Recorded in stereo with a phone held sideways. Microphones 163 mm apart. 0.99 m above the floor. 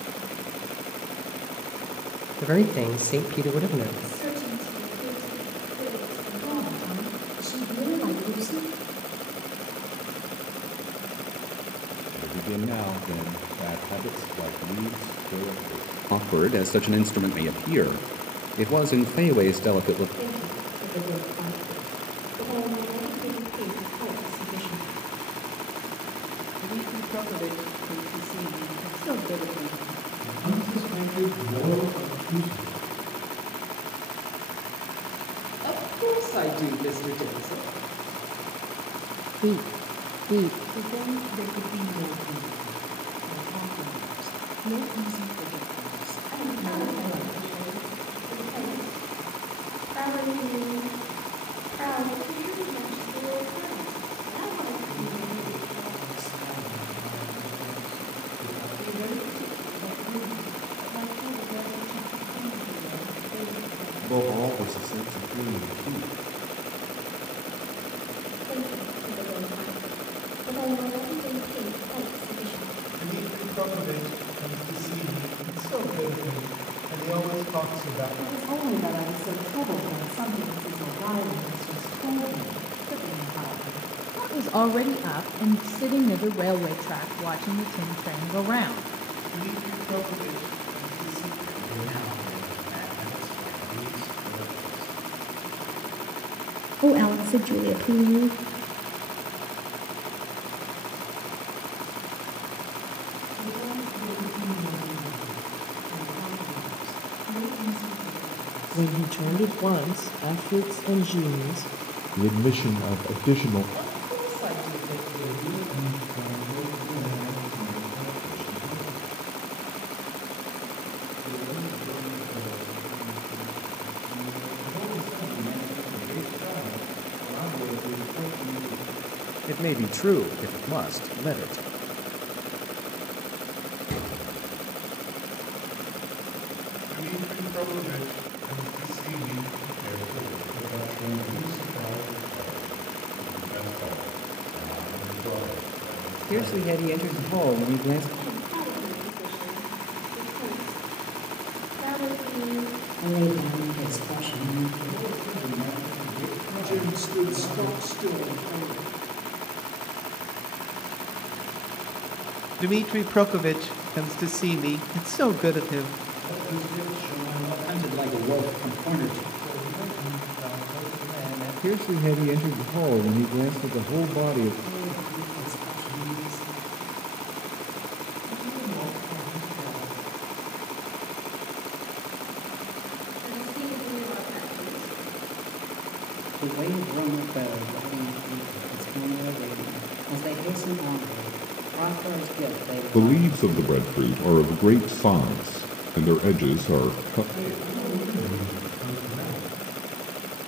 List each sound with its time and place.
2.4 s a man speaking: 10° left (ahead or behind), 1.1 m
4.0 s a woman speaking: 80° right, 5.5 m
6.4 s a woman speaking: 20° left (ahead or behind), 3.5 m
12.2 s a man speaking: 50° left (ahead or behind), 0.8 m
16.1 s a man speaking: 55° left (ahead or behind), 0.6 m
20.2 s a woman speaking: 50° right (ahead or behind), 3.5 m
26.6 s a man speaking: 15° left (ahead or behind), 1.9 m
30.2 s a man speaking: 60° right (ahead or behind), 7 m
35.6 s a woman speaking: 75° left (ahead or behind), 2 m
39.4 s a woman speaking: 70° right (ahead or behind), 0.5 m
40.8 s a woman speaking: 65° right (ahead or behind), 1.7 m
46.3 s a woman speaking: 5° right (ahead or behind), 4.5 m
52.2 s a woman speaking: 35° right (ahead or behind), 3.5 m
54.9 s a woman speaking: 50° right (ahead or behind), 8 m
58.8 s a woman speaking: 50° right (ahead or behind), 2.5 m
64.0 s a man speaking: 55° right (ahead or behind), 1.4 m
68.5 s a woman speaking: 10° right (ahead or behind), 5 m
73.0 s a man speaking: 20° right (ahead or behind), 5 m
78.2 s a woman speaking: 15° right (ahead or behind), 2.5 m
84.2 s a woman speaking: 20° left (ahead or behind), 0.7 m
89.3 s a man speaking: 50° right (ahead or behind), 5 m
91.4 s a man speaking: 80° right, 5.5 m
96.8 s a woman speaking: 55° right (ahead or behind), 1.2 m
103.4 s a woman speaking: 55° right (ahead or behind), 7.5 m
108.7 s a woman speaking: 45° left (ahead or behind), 0.7 m
112.2 s a man speaking: 35° left (ahead or behind), 0.5 m
113.7 s a woman speaking: 60° right (ahead or behind), 4 m
115.1 s a man speaking: 45° right (ahead or behind), 6.5 m
121.2 s a man speaking: 60° right (ahead or behind), 7 m
124.6 s a man speaking: 55° right (ahead or behind), 6 m
129.5 s a man speaking: 20° left (ahead or behind), 0.5 m
133.9 s a thud: 80° left, 3 m
136.9 s a man speaking: 10° right (ahead or behind), 5.5 m
139.8 s a man speaking: 70° right (ahead or behind), 6 m
146.3 s a man speaking: 55° left (ahead or behind), 1.0 m
148.2 s a woman speaking: 40° right (ahead or behind), 3 m
153.0 s a woman speaking: 60° left (ahead or behind), 3 m
154.8 s a man speaking: 45° right (ahead or behind), 9.5 m
156.7 s a woman speaking: 80° right, 2 m
162.6 s a man speaking: 5° left (ahead or behind), 0.7 m
166.2 s a man speaking: 60° right (ahead or behind), 7.5 m
167.7 s a man speaking: 80° right, 1.9 m
169.4 s a man speaking: centre (ahead or behind), 4.5 m
171.6 s a man speaking: 60° right (ahead or behind), 0.6 m
174.6 s a woman speaking: 15° left (ahead or behind), 3 m
178.3 s a woman speaking: 60° right (ahead or behind), 7.5 m
183.2 s a woman speaking: 60° right (ahead or behind), 9.5 m
186.4 s a man speaking: 60° right (ahead or behind), 1.5 m
192.9 s a man speaking: 50° left (ahead or behind), 0.5 m
197.3 s a man speaking: 85° right, 6.5 m